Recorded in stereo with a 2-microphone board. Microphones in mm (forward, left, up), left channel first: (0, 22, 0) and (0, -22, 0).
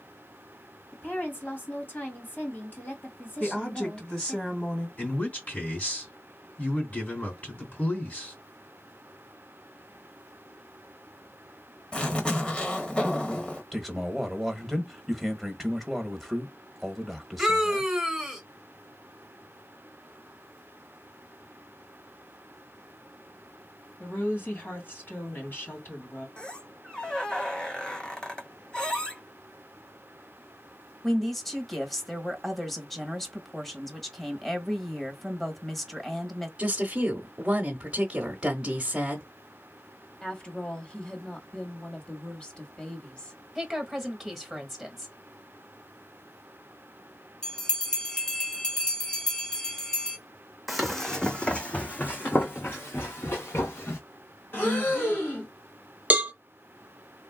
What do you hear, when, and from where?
0.9 s a woman speaking: 45° left (ahead or behind), 2 m
3.4 s a woman speaking: 25° left (ahead or behind), 2 m
5.0 s a man speaking: 30° left (ahead or behind), 2.5 m
11.9 s a zipper: 25° left (ahead or behind), 1.1 m
13.7 s a man speaking: centre (ahead or behind), 1.0 m
17.4 s a scream: 10° right (ahead or behind), 0.9 m
24.0 s a woman speaking: 45° left (ahead or behind), 2.5 m
26.4 s a squeak: 20° left (ahead or behind), 0.5 m
31.0 s a woman speaking: 5° left (ahead or behind), 1.1 m
36.6 s a woman speaking: 25° right (ahead or behind), 1.0 m
40.2 s a woman speaking: 25° left (ahead or behind), 1.2 m
43.5 s a woman speaking: centre (ahead or behind), 1.4 m
47.4 s a bell: 15° left (ahead or behind), 2 m
50.7 s running footsteps: 5° right (ahead or behind), 0.9 m; by 54.0 s 65° left (ahead or behind), 2.0 m
54.5 s breathing: 50° left (ahead or behind), 2 m
56.1 s a cowbell: 30° right (ahead or behind), 0.6 m